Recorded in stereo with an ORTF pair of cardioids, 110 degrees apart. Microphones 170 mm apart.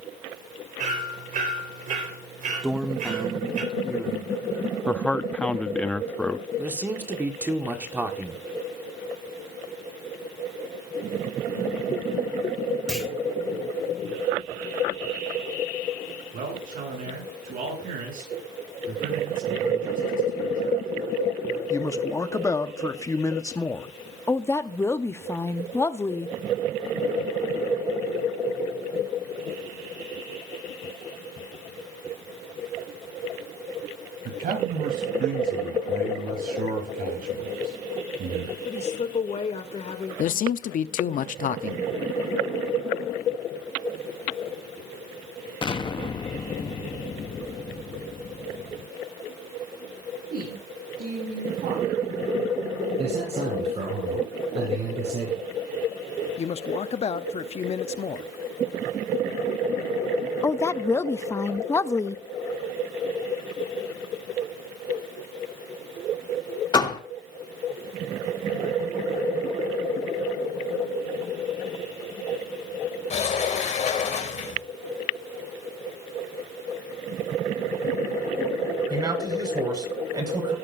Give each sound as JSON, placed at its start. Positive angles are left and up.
{"t": 0.8, "sound": "hammering", "azimuth_deg": -55, "distance_m": 4.0}
{"t": 2.6, "sound": "a man speaking", "azimuth_deg": -5, "distance_m": 1.2}
{"t": 4.9, "sound": "a man speaking", "azimuth_deg": 10, "distance_m": 0.5}
{"t": 6.6, "sound": "a man speaking", "azimuth_deg": -10, "distance_m": 1.5}
{"t": 12.9, "sound": "a clunk", "azimuth_deg": -5, "distance_m": 5.0}
{"t": 16.3, "sound": "a man speaking", "azimuth_deg": -55, "distance_m": 9.0}
{"t": 21.7, "sound": "a man speaking", "azimuth_deg": 20, "distance_m": 1.1}
{"t": 24.3, "sound": "a woman speaking", "azimuth_deg": 15, "distance_m": 1.0}
{"t": 34.2, "sound": "a man speaking", "azimuth_deg": -55, "distance_m": 3.5}
{"t": 38.6, "sound": "a woman speaking", "azimuth_deg": 40, "distance_m": 2.5}
{"t": 40.2, "sound": "a man speaking", "azimuth_deg": 50, "distance_m": 0.8}
{"t": 45.6, "sound": "an explosion", "azimuth_deg": 30, "distance_m": 0.9}
{"t": 50.3, "sound": "a woman speaking", "azimuth_deg": -60, "distance_m": 8.0}
{"t": 53.0, "sound": "a man speaking", "azimuth_deg": -40, "distance_m": 6.5}
{"t": 56.4, "sound": "a man speaking", "azimuth_deg": 35, "distance_m": 0.7}
{"t": 60.4, "sound": "a woman speaking", "azimuth_deg": 15, "distance_m": 0.5}
{"t": 66.7, "sound": "a door slam", "azimuth_deg": 25, "distance_m": 2.5}
{"t": 73.1, "sound": "a sliding door", "azimuth_deg": 45, "distance_m": 2.5}
{"t": 78.9, "sound": "a man speaking", "azimuth_deg": -25, "distance_m": 5.0}